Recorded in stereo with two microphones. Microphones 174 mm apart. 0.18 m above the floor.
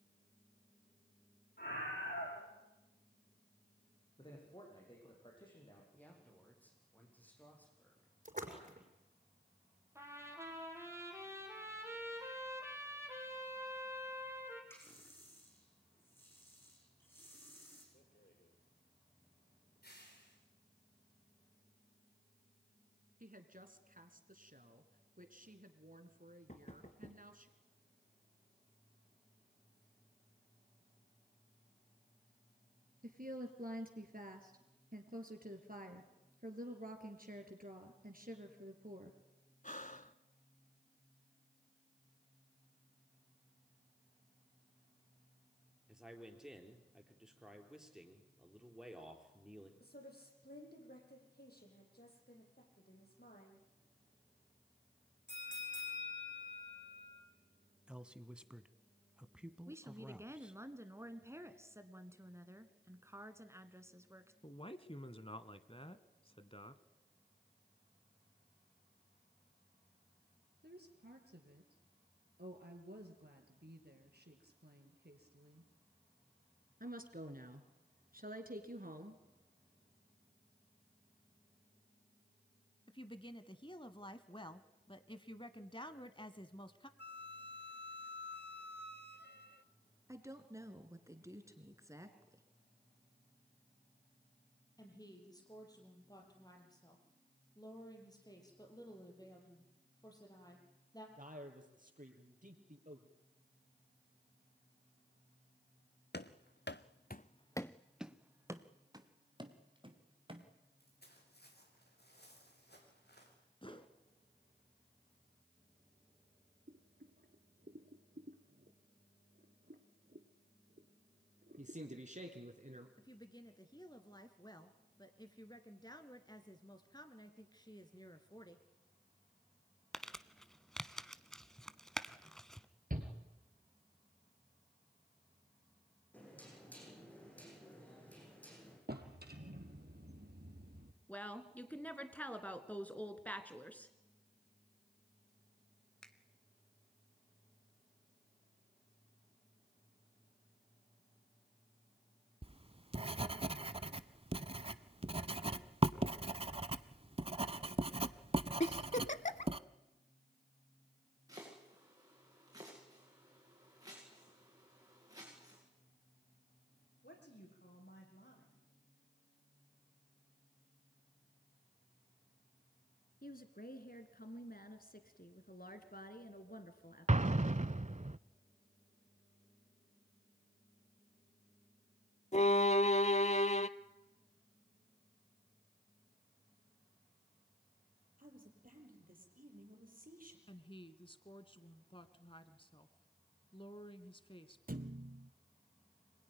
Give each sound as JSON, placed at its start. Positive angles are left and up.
{"t": 1.6, "sound": "a scream", "side_deg": 70, "distance_m": 8.5}
{"t": 4.2, "sound": "a man speaking", "side_deg": 30, "distance_m": 7.5}
{"t": 5.9, "sound": "a man speaking", "side_deg": 10, "distance_m": 8.5}
{"t": 8.2, "sound": "a splash", "side_deg": -50, "distance_m": 5.5}
{"t": 9.9, "sound": "a trumpet", "side_deg": -15, "distance_m": 4.0}
{"t": 14.7, "sound": "a running tap", "side_deg": 15, "distance_m": 8.0}
{"t": 17.9, "sound": "a rattle", "side_deg": 70, "distance_m": 8.5}
{"t": 23.2, "sound": "a woman speaking", "side_deg": -55, "distance_m": 2.5}
{"t": 26.5, "sound": "knocking", "side_deg": 45, "distance_m": 2.5}
{"t": 33.0, "sound": "a woman speaking", "side_deg": -55, "distance_m": 3.0}
{"t": 39.6, "sound": "breathing", "side_deg": 50, "distance_m": 0.8}
{"t": 45.9, "sound": "a man speaking", "side_deg": -5, "distance_m": 4.0}
{"t": 49.8, "sound": "a woman speaking", "side_deg": 65, "distance_m": 7.5}
{"t": 55.3, "sound": "a bell", "side_deg": 80, "distance_m": 7.0}
{"t": 57.9, "sound": "a man speaking", "side_deg": -5, "distance_m": 1.1}
{"t": 59.7, "sound": "a woman speaking", "side_deg": -15, "distance_m": 1.7}
{"t": 64.4, "sound": "a man speaking", "side_deg": 30, "distance_m": 1.3}
{"t": 70.6, "sound": "a woman speaking", "side_deg": -70, "distance_m": 4.0}
{"t": 76.8, "sound": "a woman speaking", "side_deg": -55, "distance_m": 3.0}
{"t": 82.9, "sound": "a woman speaking", "side_deg": 30, "distance_m": 1.1}
{"t": 87.0, "sound": "a flute", "side_deg": 75, "distance_m": 0.9}
{"t": 90.1, "sound": "a woman speaking", "side_deg": -15, "distance_m": 2.5}
{"t": 94.8, "sound": "a woman speaking", "side_deg": 20, "distance_m": 5.0}
{"t": 101.2, "sound": "a man speaking", "side_deg": -50, "distance_m": 4.5}
{"t": 106.1, "sound": "running footsteps", "side_deg": 70, "distance_m": 1.5}
{"t": 110.8, "sound": "footsteps", "side_deg": 65, "distance_m": 8.0}
{"t": 113.6, "sound": "a whoosh", "side_deg": 30, "distance_m": 1.5}
{"t": 116.7, "sound": "boiling", "side_deg": -60, "distance_m": 1.5}
{"t": 121.6, "sound": "a man speaking", "side_deg": -45, "distance_m": 2.5}
{"t": 123.0, "sound": "a woman speaking", "side_deg": 25, "distance_m": 2.0}
{"t": 129.9, "sound": "crumpling", "side_deg": 0, "distance_m": 0.9}
{"t": 132.9, "sound": "a shout", "side_deg": -50, "distance_m": 3.0}
{"t": 136.1, "sound": "knocking", "side_deg": 10, "distance_m": 9.0}
{"t": 138.9, "sound": "a drawer", "side_deg": -65, "distance_m": 3.0}
{"t": 141.1, "sound": "a woman speaking", "side_deg": 10, "distance_m": 2.0}
{"t": 146.0, "sound": "a finger snap", "side_deg": 5, "distance_m": 1.6}
{"t": 152.4, "sound": "writing", "side_deg": -35, "distance_m": 0.6}
{"t": 158.6, "sound": "a giggle", "side_deg": 40, "distance_m": 0.7}
{"t": 161.3, "sound": "chopping", "side_deg": -20, "distance_m": 9.0}
{"t": 167.0, "sound": "a woman speaking", "side_deg": 75, "distance_m": 8.5}
{"t": 173.2, "sound": "a woman speaking", "side_deg": 55, "distance_m": 2.0}
{"t": 177.1, "sound": "an explosion", "side_deg": -40, "distance_m": 0.5}
{"t": 182.3, "sound": "a violin", "side_deg": 40, "distance_m": 0.8}
{"t": 188.2, "sound": "a man speaking", "side_deg": -55, "distance_m": 5.5}
{"t": 190.5, "sound": "a woman speaking", "side_deg": 30, "distance_m": 1.6}
{"t": 194.7, "sound": "a thud", "side_deg": -55, "distance_m": 1.1}